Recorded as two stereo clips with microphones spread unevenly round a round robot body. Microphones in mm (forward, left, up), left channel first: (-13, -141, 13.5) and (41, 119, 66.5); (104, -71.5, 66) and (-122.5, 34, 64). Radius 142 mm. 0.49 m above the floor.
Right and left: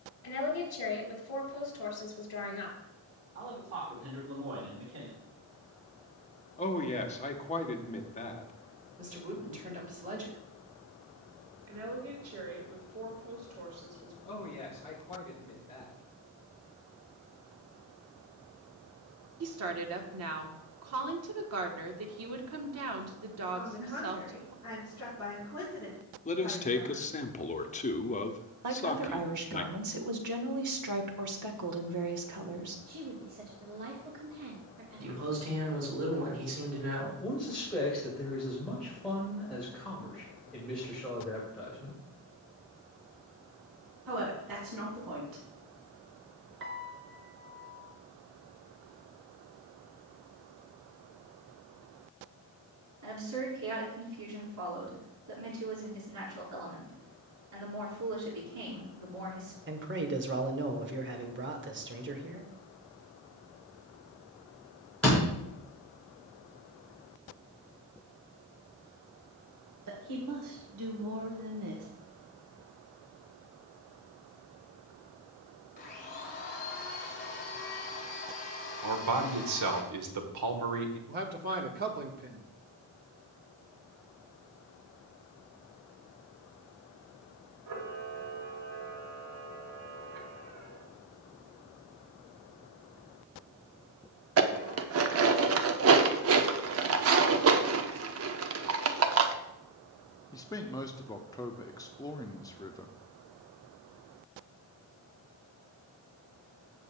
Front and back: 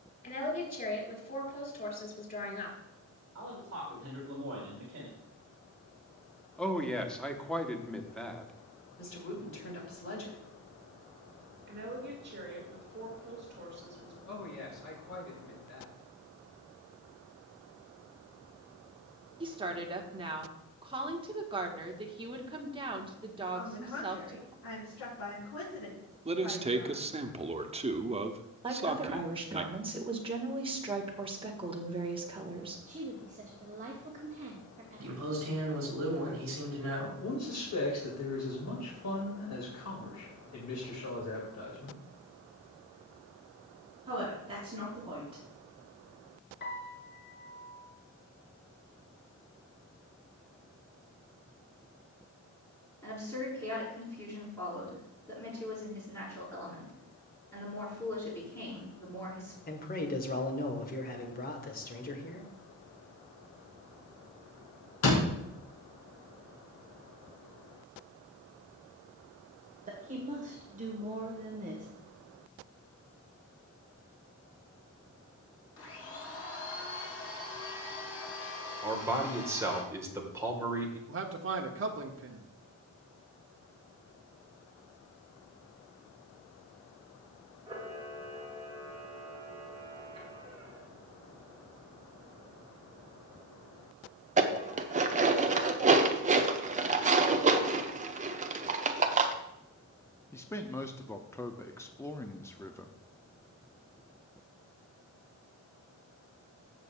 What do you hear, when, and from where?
0.2 s a woman speaking: 80° right, 4.5 m
3.4 s a man speaking: 120° left, 3.5 m
6.6 s a man speaking: 110° right, 1.2 m
9.0 s a woman speaking: 15° left, 4 m
11.7 s a woman speaking: 115° left, 2.5 m
14.2 s a man speaking: 35° right, 5.5 m
19.4 s a woman speaking: 95° left, 1.5 m
23.5 s a woman speaking: 25° right, 5.5 m
26.2 s a man speaking: 145° right, 1.0 m
28.6 s a woman speaking: 90° left, 1.9 m
32.9 s a woman speaking: 105° left, 1.8 m
35.0 s a man speaking: 115° left, 5 m
37.2 s a man speaking: 20° right, 2.5 m
44.1 s a woman speaking: 85° left, 4.5 m
46.6 s a piano: 30° left, 1.5 m
53.0 s a woman speaking: 55° left, 6 m
59.7 s a man speaking: 25° left, 1.6 m
65.0 s a door slam: 15° right, 5.5 m
69.9 s a woman speaking: 95° left, 1.7 m
75.8 s a blender: 50° right, 2.5 m
78.8 s a man speaking: 75° left, 1.8 m
81.1 s a man speaking: 135° left, 1.0 m
87.7 s a camera shutter: 85° left, 2.5 m
94.4 s dishes clattering: 105° left, 0.8 m
100.3 s a man speaking: 90° right, 0.7 m